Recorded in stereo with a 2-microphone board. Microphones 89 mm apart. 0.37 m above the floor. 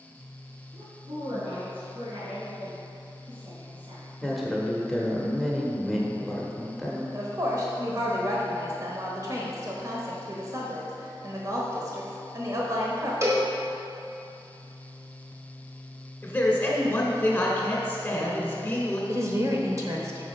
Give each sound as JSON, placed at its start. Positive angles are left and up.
{"t": 0.7, "sound": "a woman speaking", "side_deg": -60, "distance_m": 3.0}
{"t": 4.2, "sound": "a man speaking", "side_deg": 0, "distance_m": 1.2}
{"t": 7.1, "sound": "a woman speaking", "side_deg": -40, "distance_m": 1.1}
{"t": 13.2, "sound": "a cowbell", "side_deg": -35, "distance_m": 1.2}
{"t": 16.2, "sound": "a man speaking", "side_deg": 20, "distance_m": 1.5}
{"t": 19.1, "sound": "a woman speaking", "side_deg": -35, "distance_m": 1.1}